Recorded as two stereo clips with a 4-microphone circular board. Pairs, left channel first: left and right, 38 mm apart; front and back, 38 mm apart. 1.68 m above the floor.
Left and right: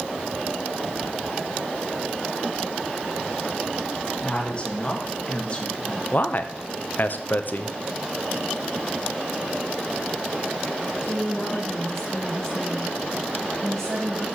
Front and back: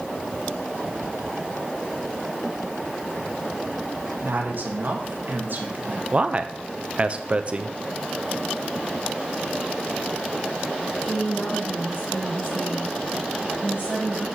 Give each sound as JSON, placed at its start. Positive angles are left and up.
{"t": 4.2, "sound": "a woman speaking", "azimuth_deg": 150, "distance_m": 1.7}
{"t": 6.1, "sound": "a man speaking", "azimuth_deg": 125, "distance_m": 0.7}
{"t": 11.0, "sound": "a woman speaking", "azimuth_deg": 20, "distance_m": 5.0}